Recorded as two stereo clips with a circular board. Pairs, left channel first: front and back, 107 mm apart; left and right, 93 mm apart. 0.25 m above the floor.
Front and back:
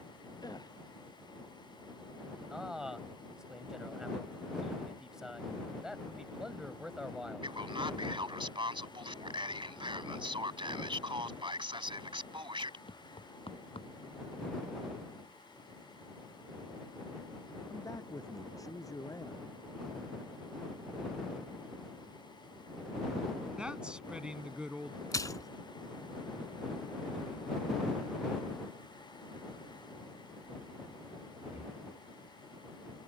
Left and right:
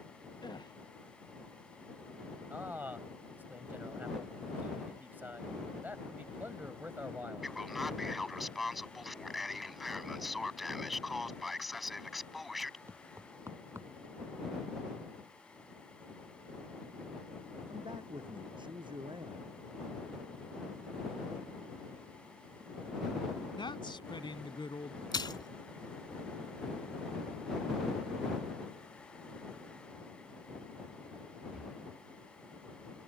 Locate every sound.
0.4 s a gasp: 50° left
2.5 s a man speaking: 105° right
7.4 s a man speaking: straight behind
12.9 s knocking: 30° right
17.7 s a man speaking: 60° right
23.6 s a woman speaking: 100° left
25.1 s a splash: 55° left
31.5 s breathing: 5° right